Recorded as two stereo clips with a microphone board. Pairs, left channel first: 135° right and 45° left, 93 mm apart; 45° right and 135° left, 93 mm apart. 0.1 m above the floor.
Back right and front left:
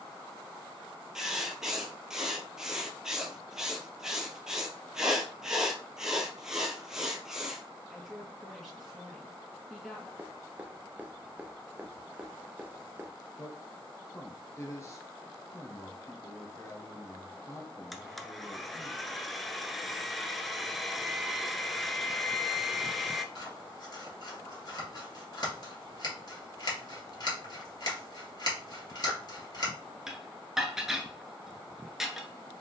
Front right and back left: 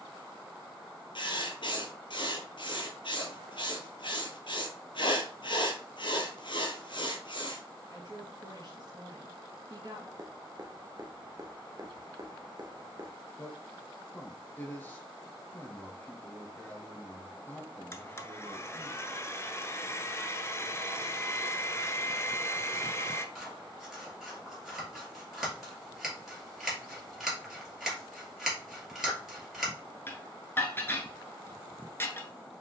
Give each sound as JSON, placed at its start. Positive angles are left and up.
{"t": 1.1, "sound": "writing", "azimuth_deg": -40, "distance_m": 0.9}
{"t": 7.9, "sound": "a woman speaking", "azimuth_deg": 135, "distance_m": 2.0}
{"t": 10.2, "sound": "dripping", "azimuth_deg": 110, "distance_m": 0.6}
{"t": 13.4, "sound": "a man speaking", "azimuth_deg": -100, "distance_m": 1.5}
{"t": 17.9, "sound": "a blender", "azimuth_deg": -45, "distance_m": 0.6}
{"t": 23.4, "sound": "scissors", "azimuth_deg": -140, "distance_m": 2.5}
{"t": 30.1, "sound": "dishes clattering", "azimuth_deg": -35, "distance_m": 0.8}